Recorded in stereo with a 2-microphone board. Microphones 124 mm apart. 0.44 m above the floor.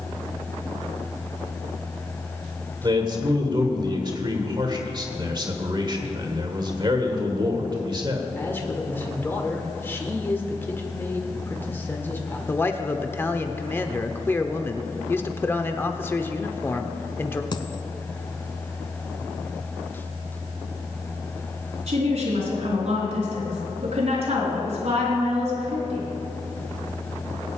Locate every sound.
2.8 s a man speaking: 35° right (ahead or behind), 1.7 m
8.3 s a man speaking: 15° left (ahead or behind), 1.5 m
12.5 s a man speaking: 20° left (ahead or behind), 0.8 m
17.5 s a dropped coin: 35° left (ahead or behind), 0.9 m
21.9 s a woman speaking: 55° right (ahead or behind), 3.5 m